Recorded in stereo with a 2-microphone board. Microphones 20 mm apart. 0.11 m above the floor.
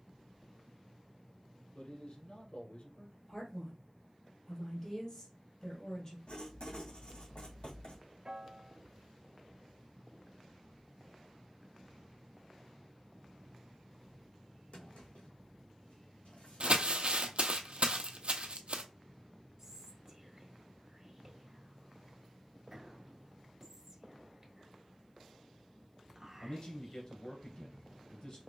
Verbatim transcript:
But it is not always emergent. Part one of ideas, their origin. I'm itching to get to work again, but this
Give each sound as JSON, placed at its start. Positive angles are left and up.
{"t": 1.8, "sound": "a man speaking", "side_deg": 60, "distance_m": 3.0}
{"t": 3.3, "sound": "a man speaking", "side_deg": 40, "distance_m": 1.8}
{"t": 6.3, "sound": "writing", "side_deg": 65, "distance_m": 3.0}
{"t": 8.2, "sound": "a piano", "side_deg": -55, "distance_m": 0.7}
{"t": 14.7, "sound": "a drawer", "side_deg": 80, "distance_m": 1.9}
{"t": 16.6, "sound": "crumpling", "side_deg": -70, "distance_m": 0.7}
{"t": 19.6, "sound": "whispering", "side_deg": -20, "distance_m": 1.9}
{"t": 26.4, "sound": "a man speaking", "side_deg": 40, "distance_m": 1.5}